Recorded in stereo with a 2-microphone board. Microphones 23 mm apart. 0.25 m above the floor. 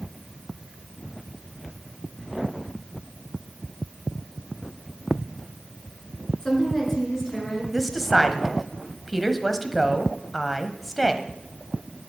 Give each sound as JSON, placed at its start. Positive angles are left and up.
{"t": 6.4, "sound": "a woman speaking", "side_deg": 25, "distance_m": 3.0}
{"t": 7.7, "sound": "a woman speaking", "side_deg": 5, "distance_m": 1.1}